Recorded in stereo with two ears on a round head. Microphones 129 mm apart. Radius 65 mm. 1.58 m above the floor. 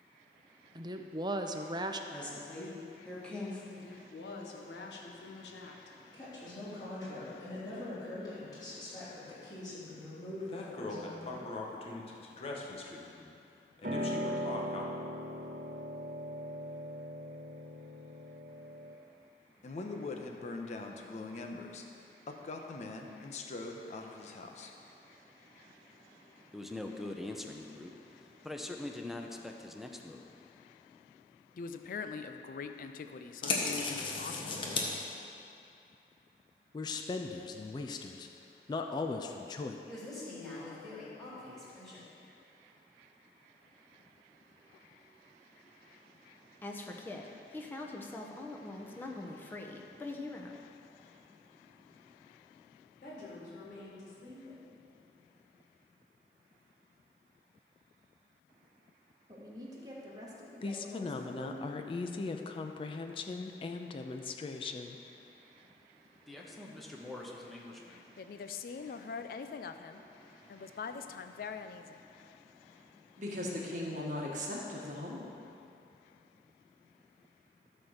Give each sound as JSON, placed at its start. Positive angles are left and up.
{"t": 0.8, "sound": "a woman speaking", "side_deg": -30, "distance_m": 0.5}
{"t": 2.1, "sound": "a woman speaking", "side_deg": 5, "distance_m": 2.0}
{"t": 3.7, "sound": "a woman speaking", "side_deg": 80, "distance_m": 1.5}
{"t": 6.1, "sound": "a woman speaking", "side_deg": 30, "distance_m": 4.0}
{"t": 10.4, "sound": "a man speaking", "side_deg": 40, "distance_m": 1.4}
{"t": 13.8, "sound": "a piano", "side_deg": -55, "distance_m": 0.9}
{"t": 19.6, "sound": "a man speaking", "side_deg": 50, "distance_m": 1.0}
{"t": 26.5, "sound": "a man speaking", "side_deg": 0, "distance_m": 0.6}
{"t": 31.6, "sound": "a man speaking", "side_deg": 60, "distance_m": 0.6}
{"t": 33.4, "sound": "a bird", "side_deg": 35, "distance_m": 1.2}
{"t": 36.7, "sound": "a man speaking", "side_deg": 25, "distance_m": 0.5}
{"t": 39.9, "sound": "a woman speaking", "side_deg": 10, "distance_m": 3.5}
{"t": 46.6, "sound": "a woman speaking", "side_deg": 15, "distance_m": 1.0}
{"t": 53.0, "sound": "a woman speaking", "side_deg": 60, "distance_m": 4.0}
{"t": 59.3, "sound": "a woman speaking", "side_deg": -25, "distance_m": 1.8}
{"t": 60.6, "sound": "a woman speaking", "side_deg": 35, "distance_m": 0.6}
{"t": 66.3, "sound": "a man speaking", "side_deg": 0, "distance_m": 1.1}
{"t": 68.2, "sound": "a woman speaking", "side_deg": 70, "distance_m": 0.6}
{"t": 73.2, "sound": "a woman speaking", "side_deg": -55, "distance_m": 1.6}